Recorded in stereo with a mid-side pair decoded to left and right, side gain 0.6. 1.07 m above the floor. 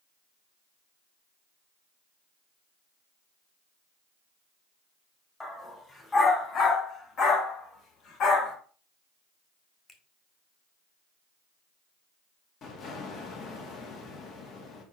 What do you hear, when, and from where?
5.4 s a dog barking: 25° left, 3 m; by 8.6 s 65° left, 2.5 m
9.9 s a finger snap: 15° left, 2 m
12.6 s an explosion: 55° left, 2 m